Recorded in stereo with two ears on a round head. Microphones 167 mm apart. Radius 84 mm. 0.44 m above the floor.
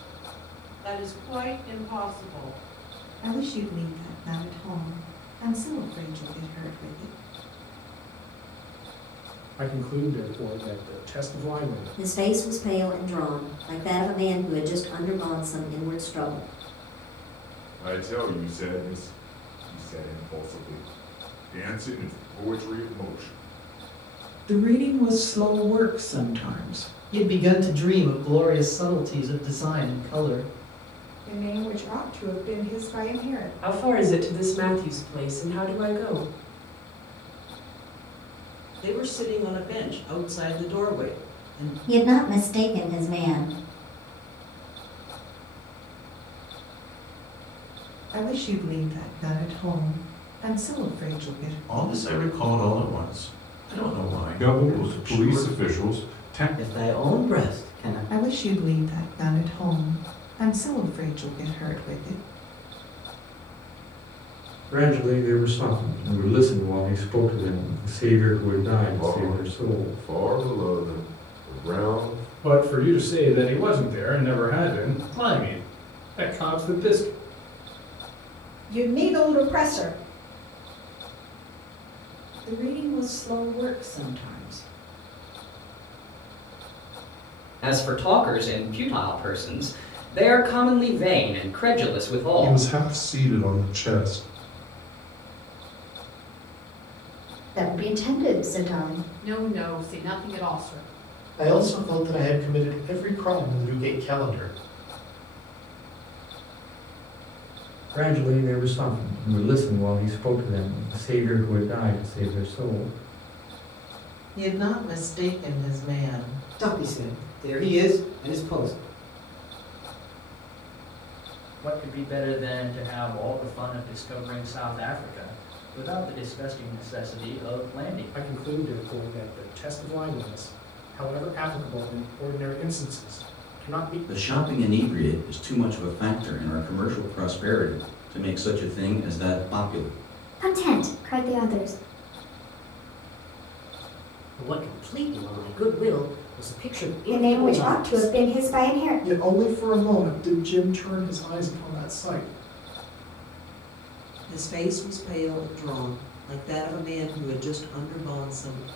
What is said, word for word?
That is quite impossible. I wish you'd leave that now at home. I'm so afraid you'll get hurt with it. I conclude, therefore, that the test of liveliness. His face was pale and drawn, like that of a man who had just undergone some inward struggle. I tell you, Sadness, he said impulsively, dancing is the poetry of motion. The reading was slow work sometimes. He had begun to dream of glorious subtleties of design and color. A name which ought to have been his by inherit. How far is it to this Matthews place, and how do I go? They were sitting on a bench outside the doorway. And he had not mistaken his man. I wish you'd leave that gun at home. I'm so afraid you'll get it. All this I recalled all at once. I don't know why. Doubled with police officials. If thy own breast can I... I wish you'd leave that gun at home. I'm so afraid you'll get hurt with it. Gradually they were softened and would listen while he spoke to them, the Savior who had died to save their soul. Far below them, around. But for you to say that he wasn't there and never had been, I mean, that cobs the biscuit. You needled oppressor. The reading was slow work sometimes. As for talkers and futile persons, they are commonly vain and credulous withal. He was half seated on the chest. That would be intended, said Tom. No, no, say nothing at all, sir. I also felt that I had committed every crime in the Newgate calendar. Gradually they were softened and would listen while he spoke to them, the Savior who had died to save their soul. He had not mistaken his man. Don't be silly. There he is, in his post. What could be better than to have all the fun of discovering South Africa without the disgusting necessity of landing? I conclude, therefore, that the test of liveliness, however applicable in ordinary instances, cannot be... The shopping inebriate is too much of a factor in our commercial prosperity to make such a thing as that popular. Content, cried the others. What completely won my goodwill was a picture of the name which ought to have been his by inherit. Yet only for a moment did Jim turn his eyes upon that sight. His face was pale and drawn, like that of a man who had just undergone some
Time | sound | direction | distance
0.8 | a woman speaking | 5° left (ahead or behind) | 1.2 m
3.2 | a woman speaking | 25° right (ahead or behind) | 0.9 m
9.6 | a man speaking | 20° right (ahead or behind) | 0.8 m
12.0 | a woman speaking | 20° left (ahead or behind) | 0.8 m
17.8 | a man speaking | 10° left (ahead or behind) | 1.0 m
24.5 | a woman speaking | 35° right (ahead or behind) | 1.0 m
27.1 | a man speaking | 25° right (ahead or behind) | 1.3 m
31.3 | a woman speaking | 15° left (ahead or behind) | 1.4 m
33.6 | a woman speaking | centre (ahead or behind) | 1.9 m
38.8 | a woman speaking | 25° left (ahead or behind) | 1.0 m
41.9 | a woman speaking | 10° right (ahead or behind) | 1.9 m
48.1 | a woman speaking | 50° right (ahead or behind) | 1.2 m
51.7 | a man speaking | 35° left (ahead or behind) | 1.4 m
54.4 | a man speaking | 15° left (ahead or behind) | 0.9 m
56.6 | a man speaking | 40° left (ahead or behind) | 1.3 m
58.1 | a woman speaking | 25° left (ahead or behind) | 0.9 m
64.7 | a man speaking | 10° right (ahead or behind) | 1.5 m
69.0 | a man speaking | 10° right (ahead or behind) | 0.8 m
72.4 | a man speaking | 15° right (ahead or behind) | 1.8 m
78.7 | a woman speaking | 15° right (ahead or behind) | 1.8 m
82.5 | a woman speaking | 35° right (ahead or behind) | 1.3 m
87.6 | a man speaking | 10° left (ahead or behind) | 1.0 m
92.4 | a man speaking | 5° right (ahead or behind) | 0.8 m
97.5 | a woman speaking | 10° right (ahead or behind) | 1.8 m
99.2 | a woman speaking | 10° right (ahead or behind) | 1.0 m
101.4 | a man speaking | 30° left (ahead or behind) | 1.7 m
107.9 | a man speaking | 5° right (ahead or behind) | 1.9 m
114.3 | a woman speaking | 15° right (ahead or behind) | 1.6 m
116.6 | a man speaking | 20° left (ahead or behind) | 1.3 m
121.6 | a man speaking | 15° left (ahead or behind) | 0.9 m
128.1 | a man speaking | 15° left (ahead or behind) | 1.0 m
134.1 | a man speaking | 30° left (ahead or behind) | 0.9 m
140.4 | a woman speaking | 15° left (ahead or behind) | 0.7 m
144.4 | a man speaking | 20° left (ahead or behind) | 1.2 m
147.1 | a woman speaking | 20° right (ahead or behind) | 1.4 m
149.0 | a woman speaking | 35° left (ahead or behind) | 2.0 m
154.3 | a woman speaking | 55° left (ahead or behind) | 1.5 m